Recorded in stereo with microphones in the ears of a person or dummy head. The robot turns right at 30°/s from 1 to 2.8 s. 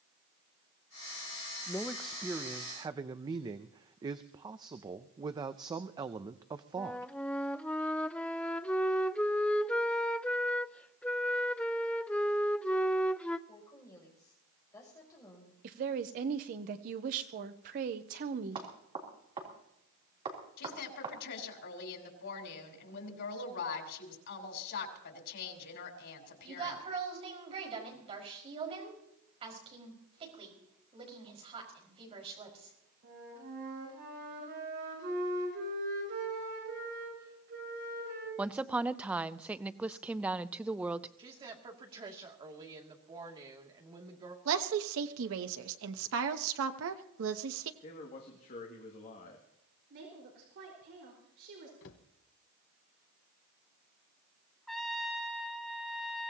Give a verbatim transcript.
No experience having a meaning is possible without some element of thought. If there is anything that you wish for, pray tell me. She sent for Patricia early in the forenoon, and when the girl arrived, she was almost shocked by the change in her aunt's appearance. You got Pearl's name engraved on it, Darshiogan? Asked King thickly, licking his hot and feverish lips. Once upon a time, Saint Nicholas came down into the world. She sent for Patricia early in the forenoon, and when the girl... Leslie's safety razors and spiral stropper, Leslie's... Taylor wasn't sure he was alive. Mabel looks quite pale. She was...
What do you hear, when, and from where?
1.7 s a man speaking: 170° left, 0.5 m; by 7.1 s 155° right, 0.5 m
6.8 s a flute: 5° left (ahead or behind), 0.5 m
13.5 s a woman speaking: 15° left (ahead or behind), 6.5 m
15.6 s a woman speaking: 40° right (ahead or behind), 0.8 m
18.6 s knocking: 35° right (ahead or behind), 3 m
20.6 s a woman speaking: 70° left (ahead or behind), 4 m
26.4 s a woman speaking: 35° right (ahead or behind), 5 m
33.0 s a flute: 60° right (ahead or behind), 9.5 m
38.4 s a woman speaking: 10° right (ahead or behind), 0.6 m
41.2 s a woman speaking: 25° right (ahead or behind), 2.5 m
44.5 s a woman speaking: 75° right (ahead or behind), 0.9 m
47.8 s a man speaking: 45° left (ahead or behind), 2 m
49.9 s a woman speaking: 65° right (ahead or behind), 4.5 m
51.8 s a cupboard door: 60° left (ahead or behind), 1.1 m
54.7 s a trumpet: centre (ahead or behind), 1.0 m